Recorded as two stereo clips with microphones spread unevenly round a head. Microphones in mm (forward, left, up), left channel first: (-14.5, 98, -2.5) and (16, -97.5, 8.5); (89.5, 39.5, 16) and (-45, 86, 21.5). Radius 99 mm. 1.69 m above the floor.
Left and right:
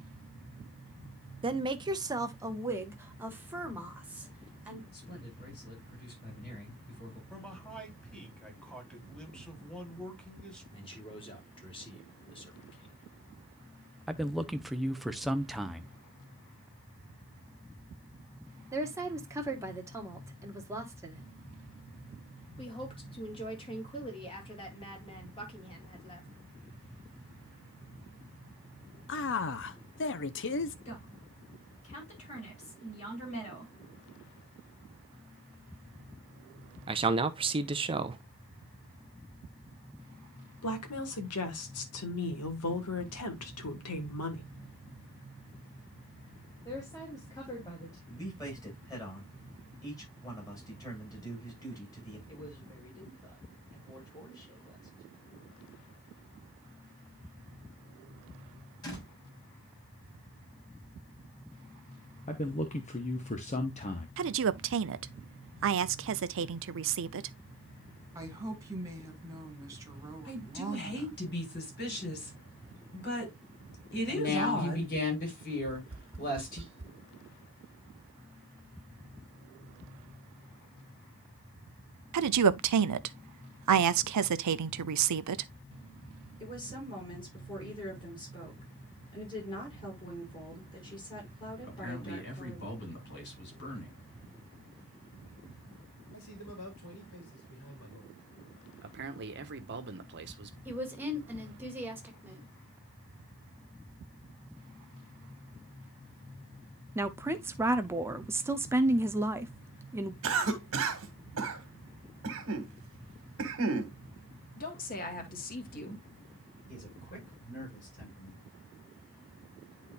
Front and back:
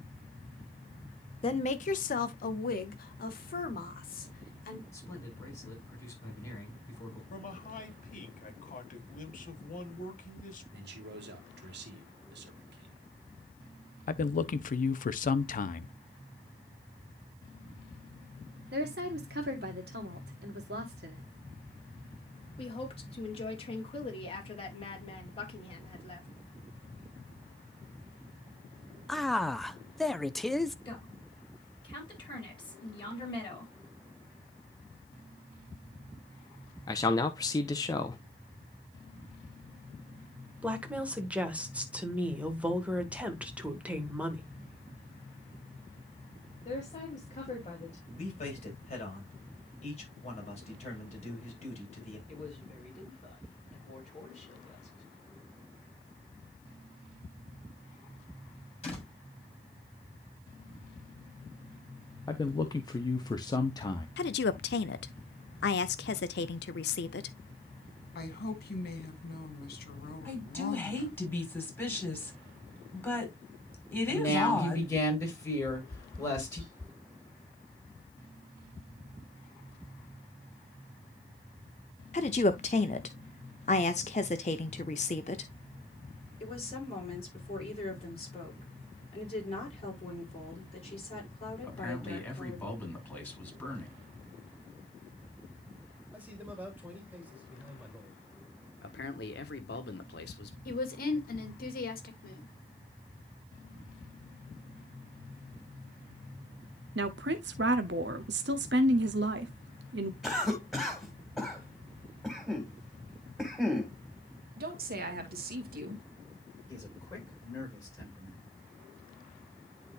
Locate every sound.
1.4 s a woman speaking: 45° right, 0.7 m; by 4.8 s 5° left, 3 m
4.9 s a man speaking: 50° left, 6.5 m
7.3 s a man speaking: 15° left, 2.0 m
10.7 s a man speaking: 165° left, 1.8 m
14.1 s a man speaking: 5° left, 0.7 m
18.7 s a woman speaking: 155° right, 1.5 m
22.6 s a woman speaking: 30° left, 3 m
29.1 s a man speaking: 70° left, 0.8 m
30.9 s a woman speaking: 40° left, 7 m
36.9 s a man speaking: 65° right, 0.7 m
40.6 s a woman speaking: 80° left, 1.9 m
46.6 s a woman speaking: 25° left, 3 m
48.1 s a man speaking: 25° left, 6 m
52.3 s a man speaking: 25° left, 6 m
58.8 s a door slam: 25° left, 7.5 m
62.3 s a man speaking: 45° left, 0.9 m
64.2 s a woman speaking: 50° right, 0.6 m
68.2 s a woman speaking: 5° right, 2.5 m
70.2 s a woman speaking: 55° left, 4.5 m
74.1 s a woman speaking: 50° left, 5.5 m
75.6 s tapping: 130° right, 2 m
82.1 s a woman speaking: 80° right, 0.7 m
86.4 s a woman speaking: 30° left, 6 m
91.6 s a man speaking: 55° left, 4.5 m
96.1 s a man speaking: 75° left, 3 m
98.8 s a man speaking: 45° right, 1.2 m
100.7 s a woman speaking: straight ahead, 2 m
107.0 s a woman speaking: 160° right, 0.5 m
110.2 s a cough: 110° right, 1.9 m
114.6 s a woman speaking: 150° left, 1.9 m
116.7 s a man speaking: 45° left, 6 m